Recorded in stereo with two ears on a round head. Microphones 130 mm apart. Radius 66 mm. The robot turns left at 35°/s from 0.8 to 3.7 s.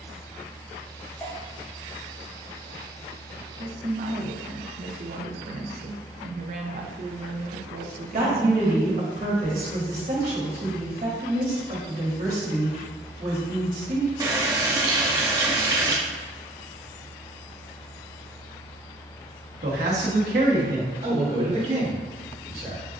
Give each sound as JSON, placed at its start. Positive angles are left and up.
{"t": 1.2, "sound": "dripping", "side_deg": 10, "distance_m": 0.9}
{"t": 3.6, "sound": "a woman speaking", "side_deg": -50, "distance_m": 0.6}
{"t": 8.1, "sound": "a woman speaking", "side_deg": -55, "distance_m": 1.6}
{"t": 14.2, "sound": "a running tap", "side_deg": -25, "distance_m": 0.6}
{"t": 19.6, "sound": "a man speaking", "side_deg": -70, "distance_m": 1.3}
{"t": 21.0, "sound": "a man speaking", "side_deg": -55, "distance_m": 2.0}